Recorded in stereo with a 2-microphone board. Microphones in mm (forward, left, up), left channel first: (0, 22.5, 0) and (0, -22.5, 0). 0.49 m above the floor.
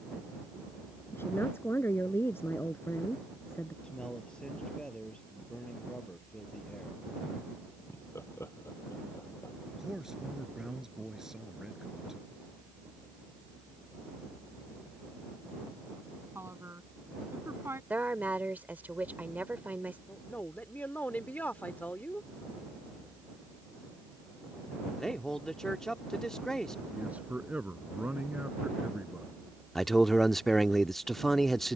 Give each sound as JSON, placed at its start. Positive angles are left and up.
{"t": 1.1, "sound": "a woman speaking", "side_deg": 55}
{"t": 3.8, "sound": "a man speaking", "side_deg": 20}
{"t": 7.9, "sound": "laughter", "side_deg": 75}
{"t": 9.6, "sound": "a man speaking", "side_deg": -10}
{"t": 16.4, "sound": "a woman speaking", "side_deg": -65}
{"t": 17.9, "sound": "a woman speaking", "side_deg": -40}
{"t": 20.1, "sound": "a woman speaking", "side_deg": 35}
{"t": 25.0, "sound": "a man speaking", "side_deg": 10}
{"t": 26.9, "sound": "a man speaking", "side_deg": -30}
{"t": 29.8, "sound": "a man speaking", "side_deg": 5}